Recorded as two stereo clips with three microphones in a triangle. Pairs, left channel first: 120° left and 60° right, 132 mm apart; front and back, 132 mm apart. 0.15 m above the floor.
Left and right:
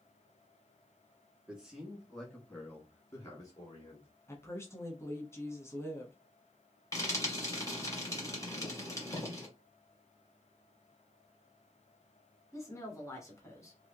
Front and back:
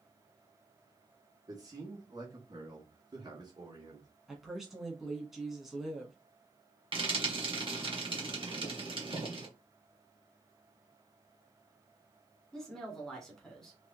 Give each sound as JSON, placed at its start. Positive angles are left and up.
{"t": 1.5, "sound": "a man speaking", "azimuth_deg": -135, "distance_m": 1.8}
{"t": 4.3, "sound": "a woman speaking", "azimuth_deg": 95, "distance_m": 1.1}
{"t": 6.9, "sound": "frying", "azimuth_deg": 170, "distance_m": 2.0}
{"t": 12.5, "sound": "a woman speaking", "azimuth_deg": 80, "distance_m": 1.5}